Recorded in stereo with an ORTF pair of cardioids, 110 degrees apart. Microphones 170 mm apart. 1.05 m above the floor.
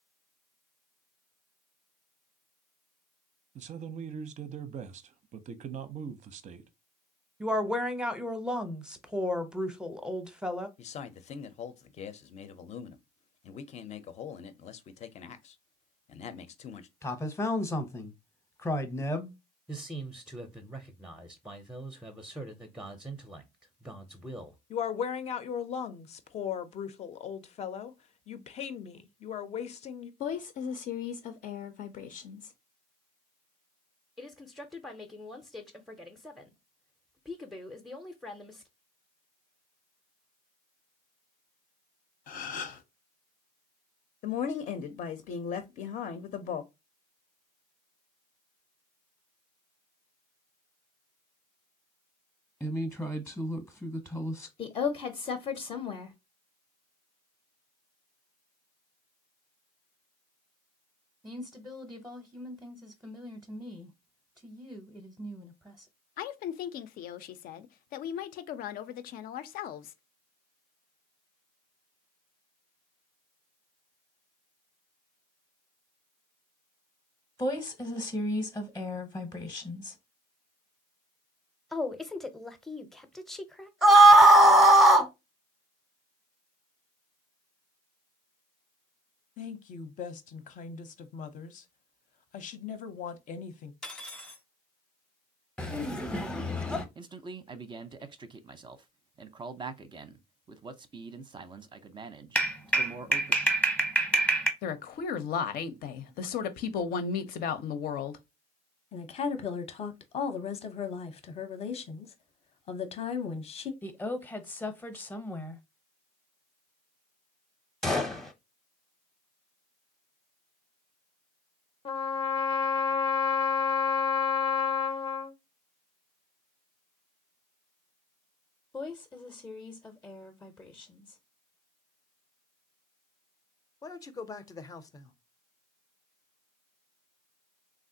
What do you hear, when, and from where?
3.5 s a man speaking: 45° right, 0.5 m
7.4 s a woman speaking: 5° right, 0.6 m
10.8 s a man speaking: 45° left, 0.6 m
17.0 s a man speaking: 15° left, 0.7 m
19.7 s a man speaking: 5° right, 0.5 m
24.7 s a woman speaking: 40° left, 0.5 m
30.2 s a woman speaking: 60° left, 0.5 m
34.2 s a woman speaking: straight ahead, 0.5 m
42.3 s a gasp: 60° left, 0.7 m
44.2 s a woman speaking: 55° left, 0.6 m
52.6 s a woman speaking: 10° left, 0.8 m
54.6 s a woman speaking: 35° left, 0.6 m
61.2 s a woman speaking: straight ahead, 0.6 m
66.2 s a woman speaking: 65° left, 0.5 m
77.4 s a woman speaking: 15° left, 0.7 m
81.7 s a woman speaking: straight ahead, 0.6 m
83.8 s a scream: straight ahead, 0.7 m
89.4 s a woman speaking: 50° left, 0.7 m
93.8 s cutlery clinking: 5° left, 0.6 m
95.6 s laughter: 5° left, 0.7 m
97.0 s a man speaking: 30° right, 0.6 m
102.3 s a clap: 10° left, 0.8 m
104.6 s a woman speaking: 65° left, 0.6 m
108.9 s a woman speaking: 40° left, 0.7 m
113.8 s a woman speaking: 10° left, 0.7 m
117.8 s a gunshot: 5° left, 0.7 m
121.8 s a trumpet: 35° left, 0.5 m
128.7 s a woman speaking: 15° left, 0.6 m
133.8 s a man speaking: 20° left, 0.5 m